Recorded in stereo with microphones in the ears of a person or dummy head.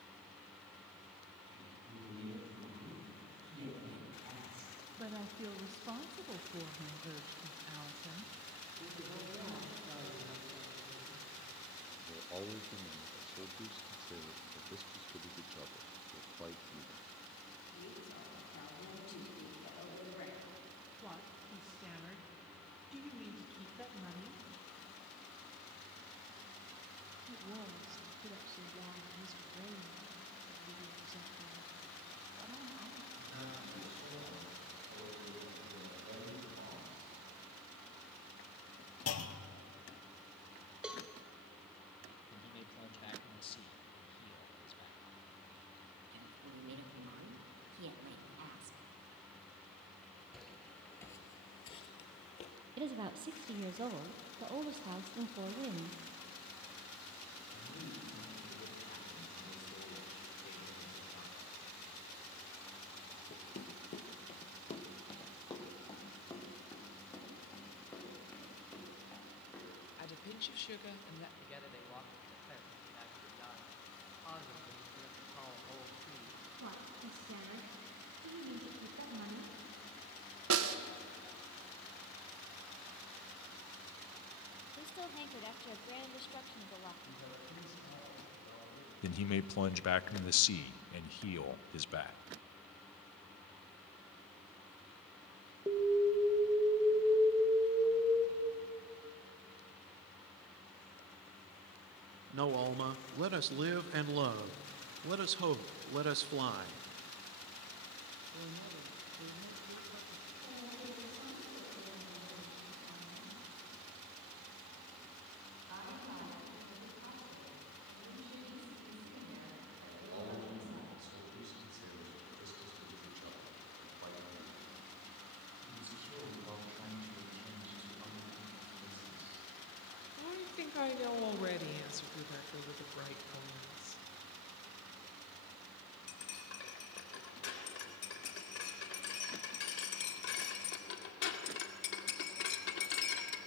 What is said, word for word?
But I feel responsible for him, urged Miss Allison. We'll always remember that soldiers consider that this distributed trouble will quite even. What? He stammered. Do you mean to keep that money? It was to put up so long in his brain, said Lydia resentfully. But I'm not. When he made contact in the sea, he opened his back. And when he made up your mind, he had made me ask. It is about sixty years old, the oldest house in Four Winds. Add a pinch of sugar and let together they walked to perfectly back to the yard. Positively, they left a tall old tree. What, Miss Sanders? Do you need to keep that money? We still hankered after a grand destruction of the loch. Then he may plunge back into the sea and heal his back. No, Alma, let us live and love. Let us hope, let us fly. I think I know already, answered Rebecca with a bright glance.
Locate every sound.
1.5 s a woman speaking: 35° right (ahead or behind), 8.5 m
5.0 s a woman speaking: 20° right (ahead or behind), 0.7 m
8.8 s a man speaking: 20° right (ahead or behind), 4 m
12.0 s a man speaking: centre (ahead or behind), 0.6 m
17.7 s a woman speaking: 80° left, 4 m
21.0 s a woman speaking: 5° right (ahead or behind), 1.4 m
27.3 s a woman speaking: 20° right (ahead or behind), 2 m
33.1 s a man speaking: 75° right (ahead or behind), 8.5 m
39.1 s a clunk: 75° left (ahead or behind), 1.2 m
40.8 s a cowbell: 10° right (ahead or behind), 1.3 m
42.3 s a man speaking: 35° left (ahead or behind), 1.6 m
46.1 s a woman speaking: 75° right (ahead or behind), 1.9 m
50.3 s footsteps: centre (ahead or behind), 1.5 m; by 52.5 s 40° left (ahead or behind), 2 m
52.8 s a woman speaking: 30° right (ahead or behind), 0.8 m
57.5 s a man speaking: 55° left (ahead or behind), 4 m
63.3 s running footsteps: 30° left (ahead or behind), 1.8 m; by 69.8 s 15° left (ahead or behind), 9 m
70.0 s a woman speaking: 60° left (ahead or behind), 0.9 m
71.4 s a man speaking: 10° left (ahead or behind), 1.5 m
76.6 s a woman speaking: 80° right, 1.8 m
80.5 s a snare drum: 85° right, 1.4 m
84.8 s a woman speaking: 25° left (ahead or behind), 1.0 m
87.0 s a man speaking: 85° left, 7 m
89.0 s a man speaking: 80° left, 0.5 m
95.7 s an alarm: 10° right (ahead or behind), 1.6 m
102.3 s a man speaking: 70° right (ahead or behind), 0.5 m
108.3 s a man speaking: 90° right, 1.0 m
110.4 s a woman speaking: 45° right (ahead or behind), 7 m
115.7 s a woman speaking: 85° right, 5 m
119.8 s a man speaking: 85° right, 6 m
125.6 s a man speaking: 10° right (ahead or behind), 7 m
130.2 s a woman speaking: 70° left (ahead or behind), 1.4 m
136.1 s cutlery clinking: 75° left (ahead or behind), 3 m
139.8 s cutlery clinking: 65° left (ahead or behind), 2.0 m